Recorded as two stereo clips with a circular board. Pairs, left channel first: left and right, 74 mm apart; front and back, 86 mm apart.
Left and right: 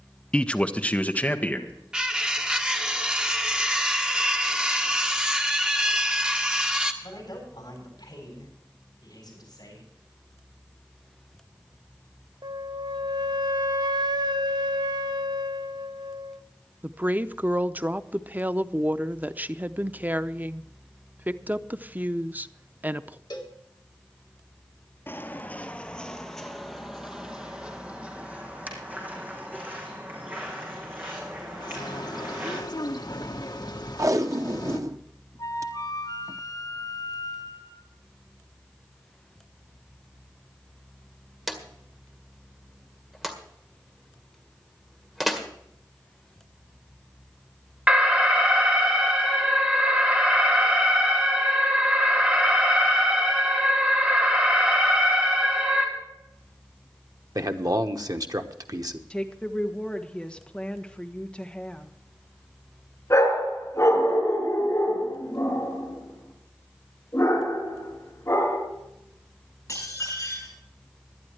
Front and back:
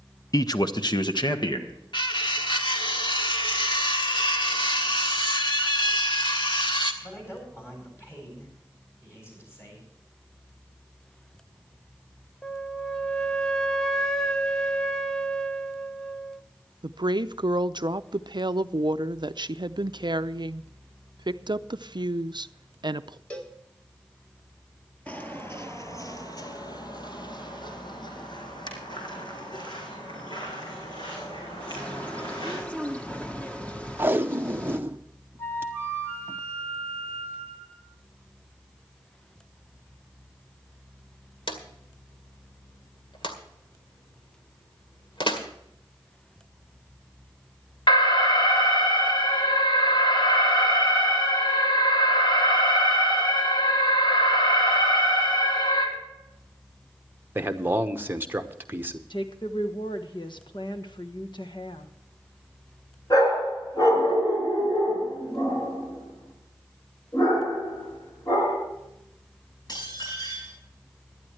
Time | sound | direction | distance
0.3 | a man speaking | 15° left | 0.7 m
1.9 | cutlery clinking | 10° right | 1.4 m
7.0 | a man speaking | 60° left | 8 m
12.4 | a flute | 80° right | 0.6 m
16.8 | a woman speaking | 155° right | 0.5 m
23.3 | a cowbell | 75° left | 1.5 m
25.1 | footsteps | 60° left | 1.5 m
31.6 | a bird | 75° left | 1.2 m
34.0 | tape being pulled | 120° right | 0.7 m
35.4 | a flute | 60° left | 2.5 m
41.5 | a drawer | 5° right | 1.9 m
47.9 | an alarm | 20° right | 2.5 m
57.4 | a man speaking | 115° right | 1.1 m
59.1 | a woman speaking | 10° left | 1.3 m
63.1 | a dog barking | 40° left | 4 m
69.7 | dishes clattering | 40° left | 10 m